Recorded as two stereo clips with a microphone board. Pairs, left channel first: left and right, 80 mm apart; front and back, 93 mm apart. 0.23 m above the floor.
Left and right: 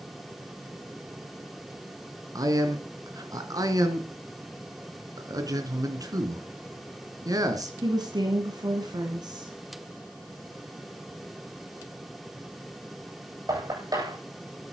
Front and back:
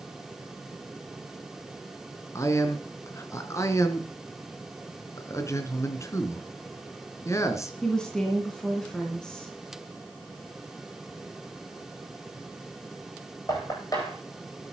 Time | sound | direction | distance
2.4 | a man speaking | 55° right | 3 m
7.8 | a woman speaking | 80° right | 2.5 m
13.5 | knocking | 50° right | 9.5 m